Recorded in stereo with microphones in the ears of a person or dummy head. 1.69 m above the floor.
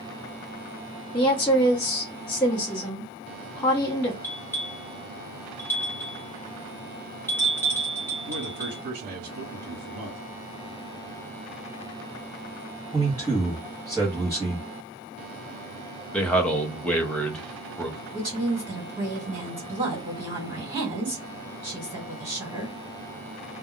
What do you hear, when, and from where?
1.1 s a woman speaking: 10° left (ahead or behind), 0.5 m
4.2 s a bell: 15° left (ahead or behind), 0.8 m
8.3 s a man speaking: 50° right (ahead or behind), 1.2 m
12.9 s a man speaking: 15° right (ahead or behind), 0.8 m
16.1 s a man speaking: 5° left (ahead or behind), 0.6 m
18.1 s a woman speaking: 25° right (ahead or behind), 1.5 m